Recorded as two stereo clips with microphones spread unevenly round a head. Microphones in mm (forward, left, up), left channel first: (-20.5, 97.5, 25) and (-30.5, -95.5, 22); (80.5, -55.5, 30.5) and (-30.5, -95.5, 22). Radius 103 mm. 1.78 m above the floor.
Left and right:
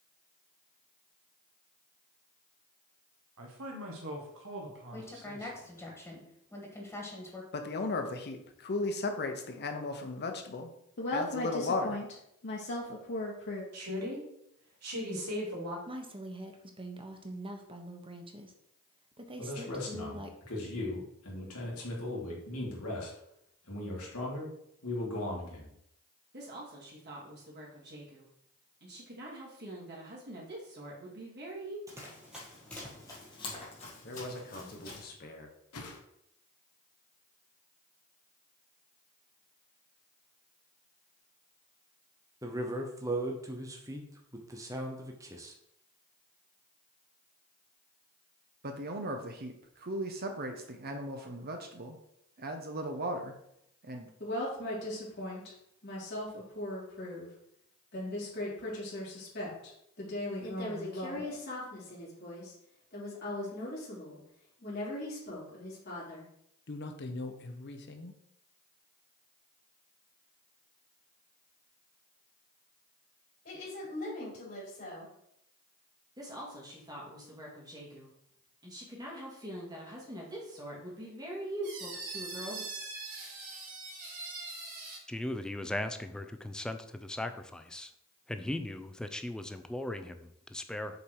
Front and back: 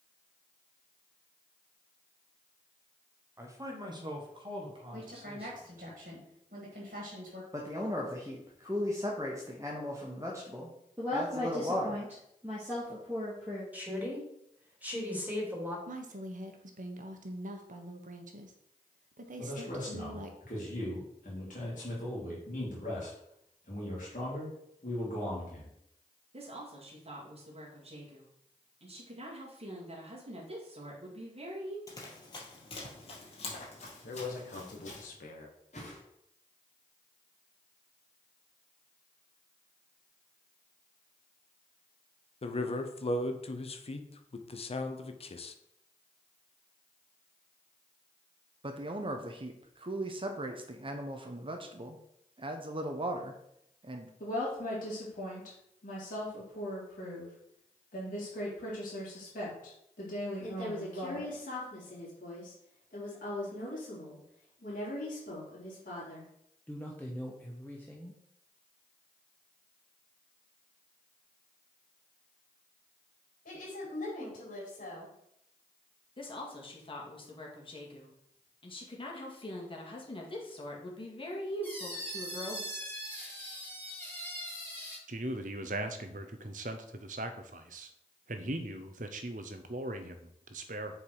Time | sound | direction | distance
3.4 | a man speaking | 90° right | 1.2 m
4.9 | a woman speaking | 165° left | 1.6 m
7.5 | a man speaking | 125° left | 1.2 m
11.0 | a woman speaking | 115° left | 1.4 m
13.7 | a woman speaking | 85° right | 3 m
15.9 | a woman speaking | 160° right | 1.2 m
19.4 | a man speaking | 65° left | 3 m
26.3 | a woman speaking | 125° right | 2 m
31.9 | running footsteps | 20° right | 2.5 m
34.0 | a man speaking | 40° left | 1.3 m
35.7 | a whoosh | 75° left | 1.1 m
42.4 | a man speaking | 15° right | 0.9 m
48.6 | a man speaking | 125° right | 0.8 m
54.2 | a woman speaking | 45° left | 3.5 m
60.4 | a woman speaking | 40° left | 3.5 m
66.7 | a man speaking | 95° left | 0.9 m
73.5 | a woman speaking | 35° left | 4 m
76.2 | a woman speaking | 20° right | 2 m
81.6 | a squeak | 55° right | 3 m
85.1 | a man speaking | 170° left | 0.5 m